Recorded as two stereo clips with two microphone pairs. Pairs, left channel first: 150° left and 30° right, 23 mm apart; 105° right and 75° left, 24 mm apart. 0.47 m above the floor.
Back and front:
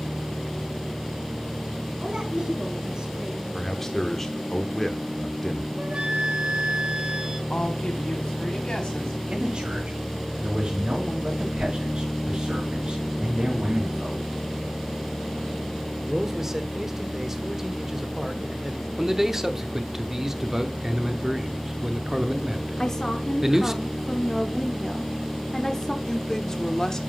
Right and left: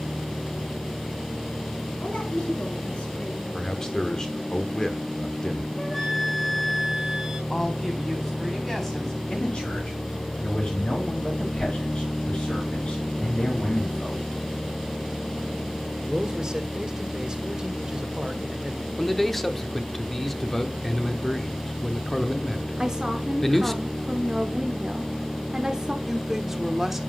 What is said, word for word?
Perhaps there is a whiff of dinner. I'll give you three guesses. In the church, there was no one but the peasants, the servants, and their women folk. Rows were set face to face, fourteen inches apart in a head. On the day subsequent to these devout animadversions, when the Parliament met, I saw him the come from your window, and I saw... Few things were less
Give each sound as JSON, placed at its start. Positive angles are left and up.
{"t": 2.0, "sound": "a woman speaking", "azimuth_deg": -80, "distance_m": 4.0}
{"t": 3.5, "sound": "a man speaking", "azimuth_deg": -150, "distance_m": 0.9}
{"t": 5.8, "sound": "a flute", "azimuth_deg": -25, "distance_m": 1.6}
{"t": 7.5, "sound": "a woman speaking", "azimuth_deg": 180, "distance_m": 3.5}
{"t": 9.3, "sound": "a man speaking", "azimuth_deg": -70, "distance_m": 5.0}
{"t": 16.0, "sound": "a man speaking", "azimuth_deg": 30, "distance_m": 1.0}
{"t": 19.0, "sound": "a man speaking", "azimuth_deg": -40, "distance_m": 0.7}
{"t": 22.8, "sound": "a woman speaking", "azimuth_deg": 100, "distance_m": 0.9}
{"t": 26.1, "sound": "a woman speaking", "azimuth_deg": 125, "distance_m": 0.9}